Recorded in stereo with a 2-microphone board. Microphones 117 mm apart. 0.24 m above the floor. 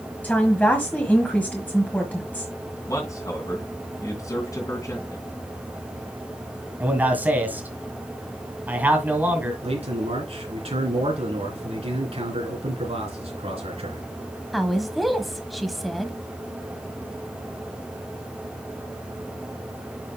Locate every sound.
0.2 s a woman speaking: 15° left (ahead or behind), 1.3 m
2.9 s a man speaking: 30° left (ahead or behind), 2.5 m
6.8 s a man speaking: 15° right (ahead or behind), 2 m
9.6 s a man speaking: 60° right (ahead or behind), 2.5 m
14.5 s a woman speaking: centre (ahead or behind), 1.2 m